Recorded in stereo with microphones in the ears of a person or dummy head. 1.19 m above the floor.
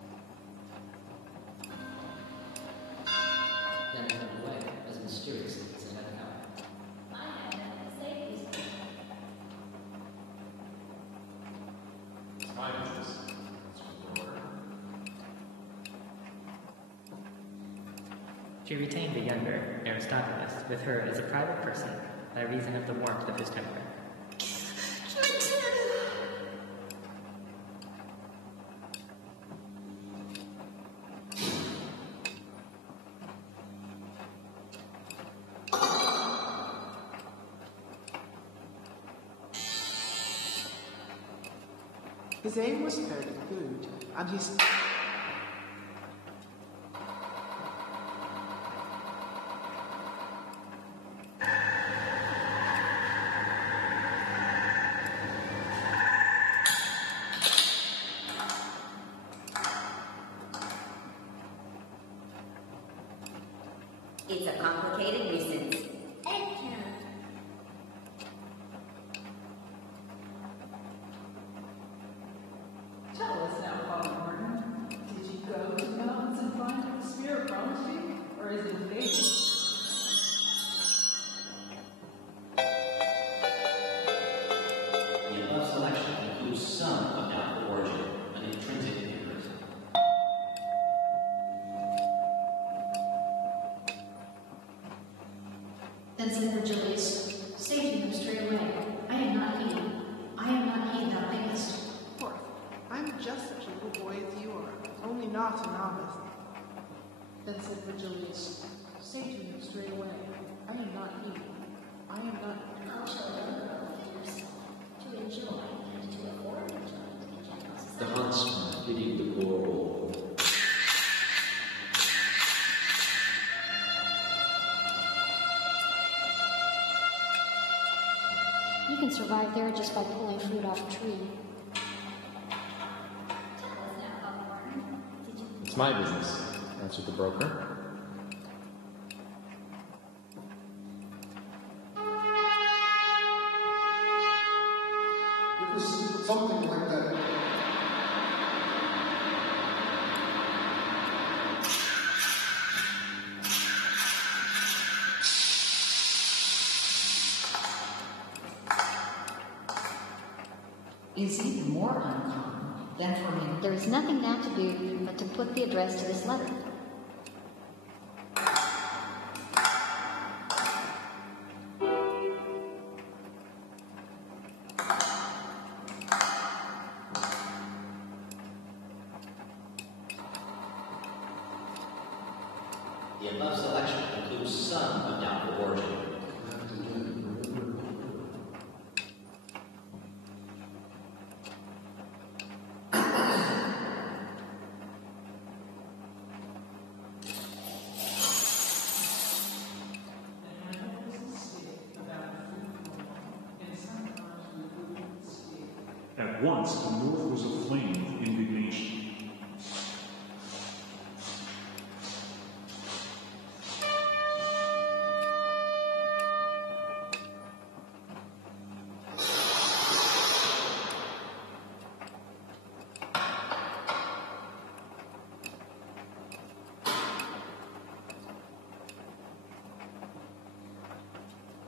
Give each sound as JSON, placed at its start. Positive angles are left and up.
{"t": 1.7, "sound": "a bell", "side_deg": -25, "distance_m": 0.9}
{"t": 3.9, "sound": "a man speaking", "side_deg": -30, "distance_m": 1.6}
{"t": 7.1, "sound": "a woman speaking", "side_deg": -25, "distance_m": 3.5}
{"t": 8.5, "sound": "a clap", "side_deg": -85, "distance_m": 2.0}
{"t": 12.4, "sound": "a man speaking", "side_deg": -25, "distance_m": 3.0}
{"t": 18.7, "sound": "a man speaking", "side_deg": -45, "distance_m": 0.6}
{"t": 24.4, "sound": "a sneeze", "side_deg": -75, "distance_m": 0.8}
{"t": 31.4, "sound": "a camera shutter", "side_deg": -40, "distance_m": 1.3}
{"t": 35.7, "sound": "dishes clattering", "side_deg": 65, "distance_m": 2.5}
{"t": 39.5, "sound": "a buzzer", "side_deg": -35, "distance_m": 0.5}
{"t": 42.4, "sound": "a woman speaking", "side_deg": -5, "distance_m": 0.5}
{"t": 44.6, "sound": "a clap", "side_deg": -40, "distance_m": 1.5}
{"t": 46.9, "sound": "chopping", "side_deg": -40, "distance_m": 2.5}
{"t": 51.4, "sound": "a bird", "side_deg": 85, "distance_m": 1.7}
{"t": 56.6, "sound": "a camera shutter", "side_deg": 30, "distance_m": 1.1}
{"t": 58.3, "sound": "tapping", "side_deg": 35, "distance_m": 1.8}
{"t": 64.3, "sound": "a woman speaking", "side_deg": -55, "distance_m": 0.8}
{"t": 66.2, "sound": "a child speaking", "side_deg": 20, "distance_m": 0.9}
{"t": 73.1, "sound": "a woman speaking", "side_deg": 20, "distance_m": 1.2}
{"t": 79.0, "sound": "a chime", "side_deg": -15, "distance_m": 2.5}
{"t": 82.6, "sound": "a ringtone", "side_deg": 40, "distance_m": 0.7}
{"t": 85.3, "sound": "a man speaking", "side_deg": -45, "distance_m": 1.6}
{"t": 89.9, "sound": "a clink", "side_deg": -10, "distance_m": 1.2}
{"t": 96.2, "sound": "a woman speaking", "side_deg": -65, "distance_m": 2.0}
{"t": 102.2, "sound": "a woman speaking", "side_deg": 5, "distance_m": 0.6}
{"t": 107.5, "sound": "a woman speaking", "side_deg": -25, "distance_m": 0.9}
{"t": 112.8, "sound": "a woman speaking", "side_deg": -45, "distance_m": 2.0}
{"t": 118.0, "sound": "a man speaking", "side_deg": -40, "distance_m": 1.1}
{"t": 120.4, "sound": "a camera shutter", "side_deg": -5, "distance_m": 0.6}
{"t": 123.5, "sound": "a violin", "side_deg": 20, "distance_m": 2.5}
{"t": 128.9, "sound": "a woman speaking", "side_deg": 25, "distance_m": 0.6}
{"t": 131.8, "sound": "scissors", "side_deg": 30, "distance_m": 0.7}
{"t": 133.6, "sound": "a woman speaking", "side_deg": -35, "distance_m": 1.8}
{"t": 135.6, "sound": "a man speaking", "side_deg": 30, "distance_m": 0.5}
{"t": 142.0, "sound": "a trumpet", "side_deg": -65, "distance_m": 1.1}
{"t": 145.6, "sound": "a man speaking", "side_deg": -25, "distance_m": 3.0}
{"t": 147.1, "sound": "boiling", "side_deg": 40, "distance_m": 2.5}
{"t": 151.6, "sound": "a camera shutter", "side_deg": -65, "distance_m": 2.0}
{"t": 155.2, "sound": "frying", "side_deg": -30, "distance_m": 2.5}
{"t": 157.4, "sound": "tapping", "side_deg": 20, "distance_m": 0.5}
{"t": 161.2, "sound": "a woman speaking", "side_deg": -25, "distance_m": 0.8}
{"t": 163.6, "sound": "a woman speaking", "side_deg": 20, "distance_m": 0.7}
{"t": 168.4, "sound": "tapping", "side_deg": 50, "distance_m": 1.8}
{"t": 171.8, "sound": "a piano", "side_deg": 45, "distance_m": 2.5}
{"t": 174.8, "sound": "tapping", "side_deg": 55, "distance_m": 1.1}
{"t": 180.2, "sound": "chopping", "side_deg": -55, "distance_m": 1.1}
{"t": 183.2, "sound": "a man speaking", "side_deg": 45, "distance_m": 2.0}
{"t": 186.2, "sound": "a man speaking", "side_deg": -55, "distance_m": 1.6}
{"t": 192.9, "sound": "throat clearing", "side_deg": -30, "distance_m": 2.5}
{"t": 197.2, "sound": "a dropped coin", "side_deg": 45, "distance_m": 1.4}
{"t": 200.4, "sound": "a woman speaking", "side_deg": 45, "distance_m": 2.5}
{"t": 206.2, "sound": "a man speaking", "side_deg": -70, "distance_m": 0.5}
{"t": 209.6, "sound": "footsteps", "side_deg": 35, "distance_m": 1.7}
{"t": 213.8, "sound": "a trumpet", "side_deg": -60, "distance_m": 1.0}
{"t": 219.1, "sound": "a whoosh", "side_deg": -20, "distance_m": 1.5}
{"t": 223.1, "sound": "knocking", "side_deg": 15, "distance_m": 2.0}
{"t": 226.8, "sound": "a pop", "side_deg": -30, "distance_m": 1.7}